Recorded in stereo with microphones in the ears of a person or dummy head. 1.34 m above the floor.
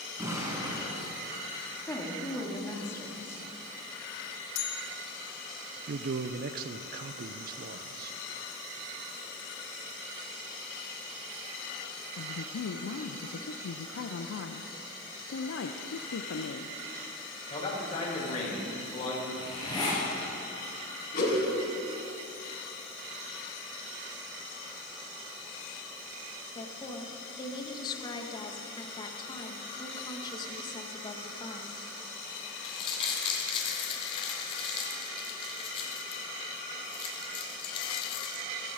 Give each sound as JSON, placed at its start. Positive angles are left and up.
{"t": 0.2, "sound": "an explosion", "side_deg": -20, "distance_m": 2.5}
{"t": 1.9, "sound": "a woman speaking", "side_deg": 15, "distance_m": 2.5}
{"t": 4.5, "sound": "a bell", "side_deg": 80, "distance_m": 1.5}
{"t": 5.9, "sound": "a man speaking", "side_deg": -50, "distance_m": 0.6}
{"t": 12.2, "sound": "a woman speaking", "side_deg": 80, "distance_m": 0.8}
{"t": 17.5, "sound": "a man speaking", "side_deg": 40, "distance_m": 4.0}
{"t": 19.4, "sound": "a zipper", "side_deg": 25, "distance_m": 5.0}
{"t": 21.1, "sound": "a whoosh", "side_deg": 55, "distance_m": 6.0}
{"t": 26.6, "sound": "a woman speaking", "side_deg": 30, "distance_m": 1.5}
{"t": 32.6, "sound": "crumpling", "side_deg": 30, "distance_m": 3.0}